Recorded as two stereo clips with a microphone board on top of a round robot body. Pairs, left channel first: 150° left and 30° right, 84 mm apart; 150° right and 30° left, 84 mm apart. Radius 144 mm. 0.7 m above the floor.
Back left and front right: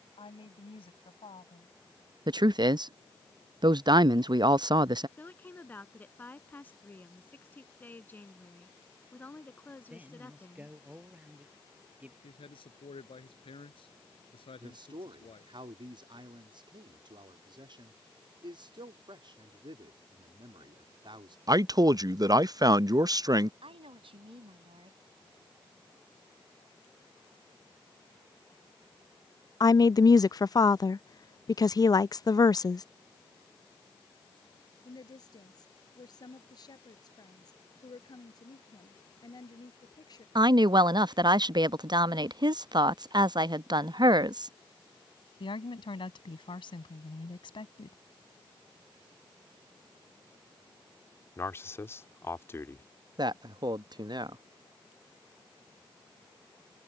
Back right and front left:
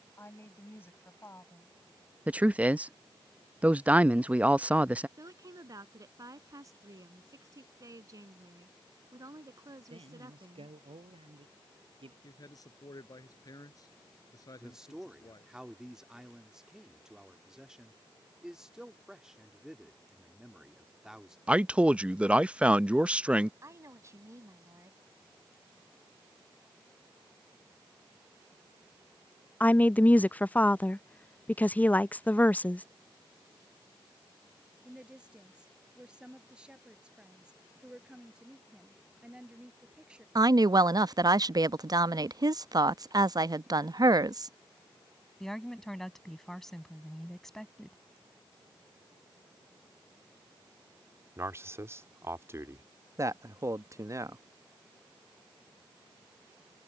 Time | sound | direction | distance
0.2 | a woman speaking | 145° left | ?
2.3 | a man speaking | 40° right | ?
5.2 | a woman speaking | 80° left | ?
9.9 | a man speaking | 45° left | ?
12.2 | a man speaking | 165° left | ?
14.6 | a man speaking | 55° right | ?
21.5 | a man speaking | 40° right | ?
23.6 | a woman speaking | 25° right | ?
29.6 | a woman speaking | 145° left | ?
34.8 | a woman speaking | 110° left | ?
40.4 | a woman speaking | 5° right | ?
45.4 | a woman speaking | 125° left | ?
51.4 | a man speaking | 90° left | ?
53.2 | a man speaking | 15° right | ?